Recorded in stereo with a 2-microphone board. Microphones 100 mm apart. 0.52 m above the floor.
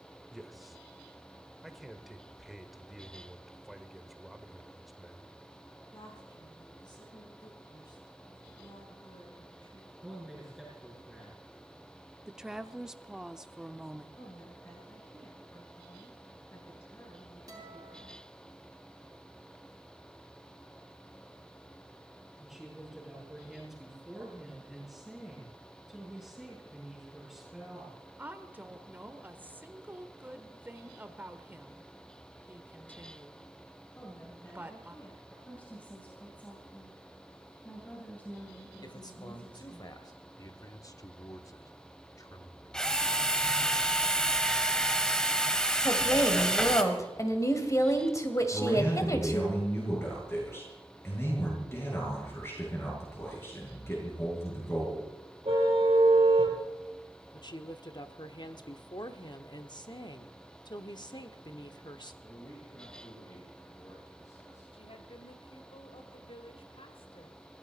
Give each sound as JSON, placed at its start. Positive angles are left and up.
{"t": 0.3, "sound": "a man speaking", "side_deg": 0, "distance_m": 1.4}
{"t": 5.9, "sound": "a woman speaking", "side_deg": 45, "distance_m": 5.0}
{"t": 10.0, "sound": "a man speaking", "side_deg": 0, "distance_m": 7.0}
{"t": 12.3, "sound": "a woman speaking", "side_deg": -5, "distance_m": 0.8}
{"t": 14.2, "sound": "a woman speaking", "side_deg": 25, "distance_m": 8.0}
{"t": 17.5, "sound": "a guitar", "side_deg": -35, "distance_m": 4.5}
{"t": 22.4, "sound": "a woman speaking", "side_deg": 0, "distance_m": 9.5}
{"t": 28.2, "sound": "a woman speaking", "side_deg": -20, "distance_m": 1.3}
{"t": 34.0, "sound": "a woman speaking", "side_deg": 25, "distance_m": 9.5}
{"t": 35.5, "sound": "a woman speaking", "side_deg": 15, "distance_m": 3.0}
{"t": 38.8, "sound": "a man speaking", "side_deg": 45, "distance_m": 2.5}
{"t": 40.4, "sound": "a man speaking", "side_deg": 35, "distance_m": 1.1}
{"t": 42.7, "sound": "a drill", "side_deg": 5, "distance_m": 1.4}
{"t": 45.8, "sound": "a woman speaking", "side_deg": 30, "distance_m": 2.0}
{"t": 48.5, "sound": "a man speaking", "side_deg": 25, "distance_m": 8.0}
{"t": 55.5, "sound": "a car horn", "side_deg": -70, "distance_m": 5.0}
{"t": 57.3, "sound": "a woman speaking", "side_deg": 45, "distance_m": 1.0}
{"t": 62.2, "sound": "a man speaking", "side_deg": 35, "distance_m": 10.0}
{"t": 64.7, "sound": "a woman speaking", "side_deg": 70, "distance_m": 1.8}